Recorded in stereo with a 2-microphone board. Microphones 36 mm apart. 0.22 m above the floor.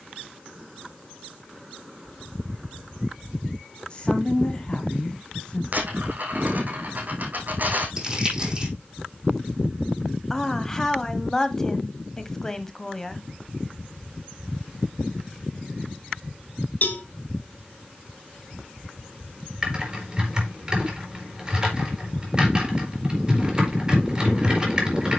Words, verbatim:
Something that happened since... Ah, how I loved him, exclaimed Kolya.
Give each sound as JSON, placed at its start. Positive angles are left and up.
{"t": 3.9, "sound": "a woman speaking", "side_deg": 30, "distance_m": 1.4}
{"t": 5.7, "sound": "a dropped coin", "side_deg": -50, "distance_m": 2.0}
{"t": 8.0, "sound": "crumpling", "side_deg": -20, "distance_m": 4.0}
{"t": 10.3, "sound": "a woman speaking", "side_deg": 15, "distance_m": 0.9}
{"t": 16.8, "sound": "a cowbell", "side_deg": 55, "distance_m": 2.0}
{"t": 19.6, "sound": "typing on a keyboard", "side_deg": -20, "distance_m": 4.5}